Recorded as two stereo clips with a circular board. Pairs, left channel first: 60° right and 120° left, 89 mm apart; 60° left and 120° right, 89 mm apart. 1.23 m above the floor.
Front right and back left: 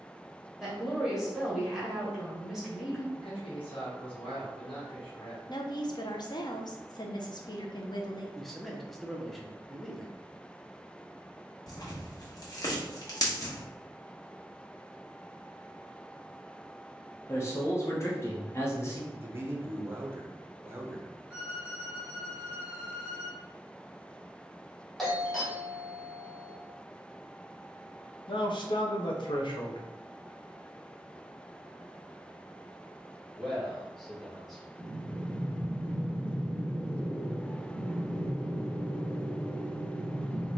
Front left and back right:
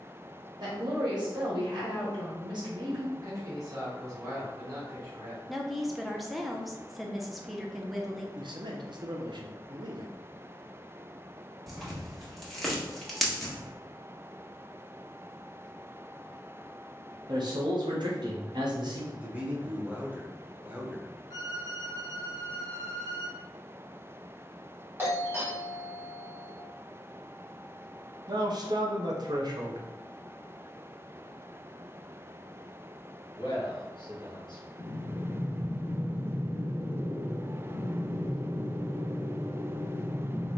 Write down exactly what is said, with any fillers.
That glorious spell we had out on Mister Beacon. That face uh, was wild, but not picturesque. No peace but ourselves, said Missus Peterkin wittily. You cement the revolution. You win then. Their souls were drifting as the sea. The beating grew louder, louder. Now stand on the threshold. Well, said Dawes.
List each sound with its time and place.
0.6 s a woman speaking: 155° right, 1.3 m
3.1 s a man speaking: 65° right, 1.1 m
5.5 s a woman speaking: 30° right, 0.5 m
8.3 s a man speaking: 150° right, 0.6 m
11.7 s tearing paper: 30° right, 0.9 m
17.3 s a man speaking: 115° right, 0.8 m
19.1 s a man speaking: 170° left, 0.7 m
21.3 s a violin: 40° left, 1.5 m
25.0 s a doorbell: 150° right, 1.2 m
28.3 s a man speaking: 85° right, 0.6 m
33.3 s a man speaking: 30° left, 1.2 m
34.8 s breathing: 170° left, 0.9 m